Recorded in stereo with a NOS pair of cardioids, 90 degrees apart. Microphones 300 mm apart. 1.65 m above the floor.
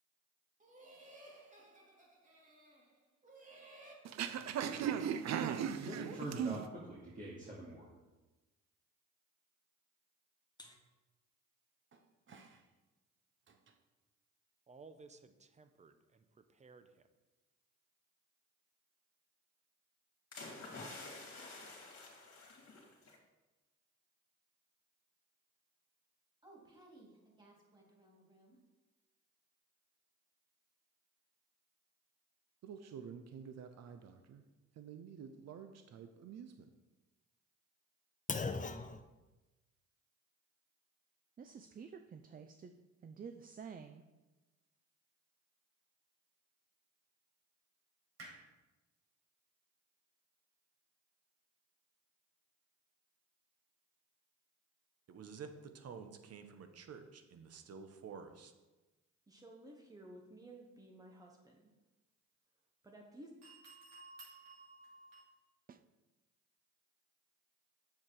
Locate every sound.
0.6 s laughter: 25° right, 3 m
4.0 s throat clearing: 65° right, 0.7 m
5.8 s a man speaking: 25° right, 2.5 m
10.6 s a buzzer: 15° left, 1.3 m
11.9 s a cupboard door: 40° right, 1.1 m
14.7 s a man speaking: 25° right, 0.8 m
20.3 s a splash: 55° left, 2.5 m
26.4 s a woman speaking: 15° right, 3.5 m
32.6 s a man speaking: 60° right, 0.8 m
38.3 s a clunk: 25° left, 0.6 m
41.4 s a woman speaking: 30° right, 0.5 m
48.2 s hammering: 50° right, 3.5 m
55.1 s a man speaking: 55° right, 1.2 m
59.3 s a woman speaking: 10° right, 1.3 m
63.4 s a doorbell: 60° right, 4 m
65.7 s a snare drum: 30° right, 0.5 m